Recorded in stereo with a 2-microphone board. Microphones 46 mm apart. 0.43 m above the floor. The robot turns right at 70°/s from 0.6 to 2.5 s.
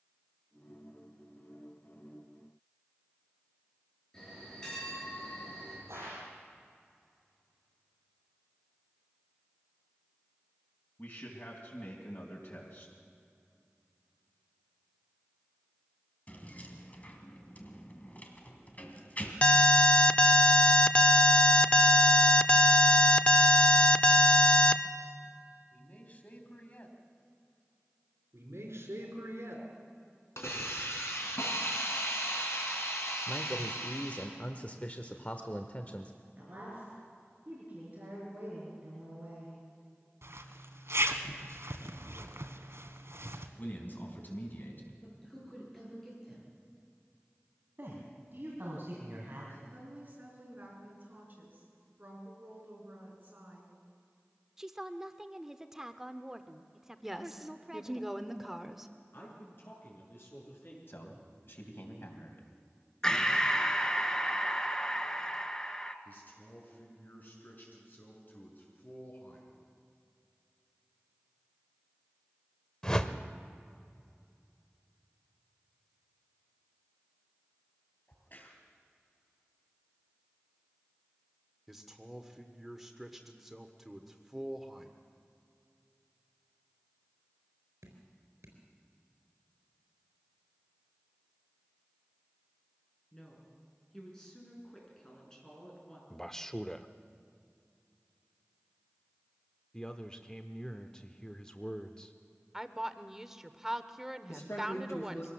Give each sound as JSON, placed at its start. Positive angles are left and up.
{"t": 4.1, "sound": "a bell", "side_deg": 15, "distance_m": 7.0}
{"t": 5.9, "sound": "a gunshot", "side_deg": -75, "distance_m": 8.5}
{"t": 11.0, "sound": "a man speaking", "side_deg": 55, "distance_m": 3.0}
{"t": 16.3, "sound": "keys jangling", "side_deg": 35, "distance_m": 2.0}
{"t": 19.4, "sound": "an alarm", "side_deg": 30, "distance_m": 0.6}
{"t": 25.7, "sound": "a man speaking", "side_deg": 35, "distance_m": 3.0}
{"t": 28.3, "sound": "a man speaking", "side_deg": -70, "distance_m": 5.0}
{"t": 30.4, "sound": "a hiss", "side_deg": 75, "distance_m": 4.0}
{"t": 33.3, "sound": "a man speaking", "side_deg": 35, "distance_m": 1.0}
{"t": 36.4, "sound": "a woman speaking", "side_deg": -35, "distance_m": 6.5}
{"t": 40.2, "sound": "a zipper", "side_deg": -75, "distance_m": 1.4}
{"t": 43.6, "sound": "a man speaking", "side_deg": 45, "distance_m": 4.0}
{"t": 45.0, "sound": "a man speaking", "side_deg": 10, "distance_m": 9.0}
{"t": 47.8, "sound": "a man speaking", "side_deg": -45, "distance_m": 4.0}
{"t": 49.7, "sound": "a woman speaking", "side_deg": -35, "distance_m": 6.0}
{"t": 54.6, "sound": "a woman speaking", "side_deg": -10, "distance_m": 0.9}
{"t": 57.0, "sound": "a woman speaking", "side_deg": -5, "distance_m": 0.9}
{"t": 59.1, "sound": "a man speaking", "side_deg": 55, "distance_m": 7.0}
{"t": 60.9, "sound": "a man speaking", "side_deg": 55, "distance_m": 3.0}
{"t": 63.0, "sound": "breathing", "side_deg": 15, "distance_m": 1.1}
{"t": 66.0, "sound": "a man speaking", "side_deg": 40, "distance_m": 6.0}
{"t": 72.8, "sound": "a whoosh", "side_deg": 15, "distance_m": 0.9}
{"t": 78.1, "sound": "a crack", "side_deg": 45, "distance_m": 4.0}
{"t": 81.7, "sound": "a man speaking", "side_deg": -5, "distance_m": 1.2}
{"t": 87.8, "sound": "dripping", "side_deg": -80, "distance_m": 4.0}
{"t": 93.1, "sound": "a woman speaking", "side_deg": 15, "distance_m": 6.0}
{"t": 96.1, "sound": "a man speaking", "side_deg": 10, "distance_m": 0.7}
{"t": 99.7, "sound": "a man speaking", "side_deg": 20, "distance_m": 0.9}
{"t": 102.5, "sound": "a woman speaking", "side_deg": -10, "distance_m": 0.9}
{"t": 104.3, "sound": "a man speaking", "side_deg": 75, "distance_m": 6.5}